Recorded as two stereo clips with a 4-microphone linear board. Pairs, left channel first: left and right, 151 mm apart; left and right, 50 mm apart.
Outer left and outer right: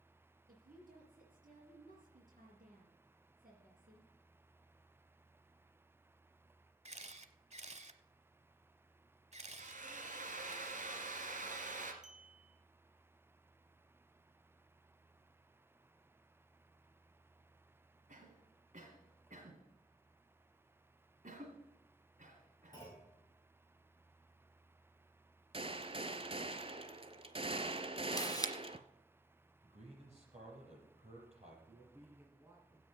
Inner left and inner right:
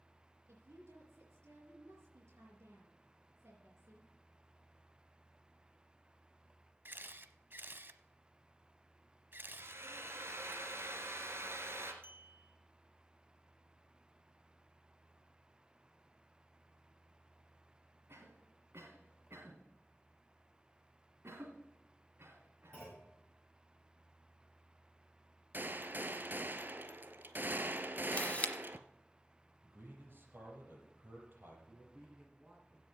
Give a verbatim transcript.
"If you don't sit still, you must be tied down," said Bessie. Green and scarlet, a curt type of obedient walking.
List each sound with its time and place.
0.5 s a woman speaking: 55° right (ahead or behind), 3.5 m
6.8 s a camera shutter: 50° right (ahead or behind), 0.7 m
9.6 s a drill: 60° right (ahead or behind), 1.8 m
12.0 s a clink: 55° right (ahead or behind), 1.7 m
18.1 s a cough: 60° right (ahead or behind), 2.5 m
22.7 s a clunk: 25° left (ahead or behind), 8 m
25.5 s a gunshot: 40° right (ahead or behind), 0.8 m
28.1 s a camera shutter: 25° left (ahead or behind), 1.0 m
29.6 s a man speaking: 45° right (ahead or behind), 6 m
31.7 s a man speaking: 15° right (ahead or behind), 2 m